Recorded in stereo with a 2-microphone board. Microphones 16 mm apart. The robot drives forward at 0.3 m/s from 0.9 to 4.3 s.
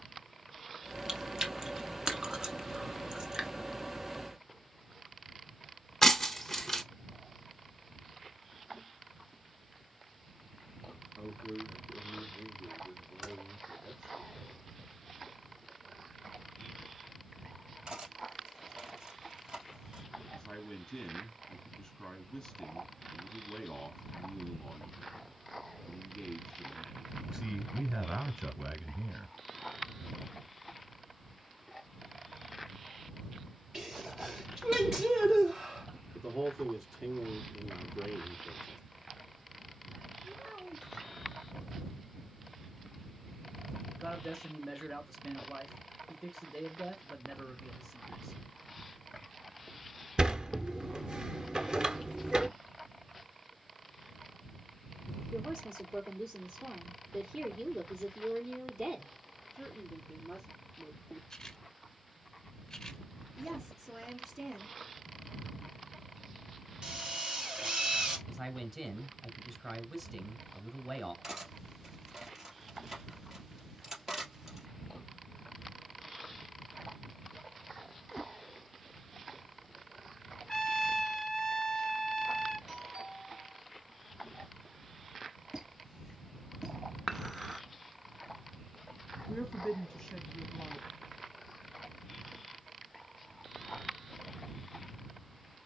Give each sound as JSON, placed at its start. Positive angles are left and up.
{"t": 1.1, "sound": "chewing", "side_deg": -40, "distance_m": 1.5}
{"t": 6.0, "sound": "breaking glass", "side_deg": 10, "distance_m": 0.9}
{"t": 11.2, "sound": "a man speaking", "side_deg": -40, "distance_m": 3.5}
{"t": 13.2, "sound": "typing on a keyboard", "side_deg": -35, "distance_m": 2.0}
{"t": 17.9, "sound": "cutlery clinking", "side_deg": -55, "distance_m": 3.5}
{"t": 20.3, "sound": "a man speaking", "side_deg": 15, "distance_m": 1.3}
{"t": 27.3, "sound": "a man speaking", "side_deg": -25, "distance_m": 1.2}
{"t": 33.7, "sound": "a sneeze", "side_deg": -35, "distance_m": 4.0}
{"t": 36.1, "sound": "a man speaking", "side_deg": -25, "distance_m": 3.0}
{"t": 40.2, "sound": "a child speaking", "side_deg": -40, "distance_m": 3.0}
{"t": 44.0, "sound": "a man speaking", "side_deg": -10, "distance_m": 1.6}
{"t": 50.2, "sound": "a sliding door", "side_deg": -45, "distance_m": 0.6}
{"t": 55.3, "sound": "a woman speaking", "side_deg": -40, "distance_m": 4.0}
{"t": 59.5, "sound": "a woman speaking", "side_deg": -35, "distance_m": 3.5}
{"t": 61.3, "sound": "a camera shutter", "side_deg": 25, "distance_m": 0.7}
{"t": 63.4, "sound": "a woman speaking", "side_deg": -25, "distance_m": 3.0}
{"t": 66.8, "sound": "a drill", "side_deg": -55, "distance_m": 2.5}
{"t": 68.3, "sound": "a man speaking", "side_deg": -15, "distance_m": 1.2}
{"t": 71.2, "sound": "cutlery clinking", "side_deg": -30, "distance_m": 2.5}
{"t": 78.1, "sound": "a cat meowing", "side_deg": -20, "distance_m": 0.7}
{"t": 80.5, "sound": "a trumpet", "side_deg": 10, "distance_m": 1.5}
{"t": 82.7, "sound": "a doorbell", "side_deg": -30, "distance_m": 4.0}
{"t": 85.5, "sound": "a squeak", "side_deg": -25, "distance_m": 2.0}
{"t": 87.1, "sound": "dishes clattering", "side_deg": -15, "distance_m": 0.8}
{"t": 89.3, "sound": "a woman speaking", "side_deg": 20, "distance_m": 1.2}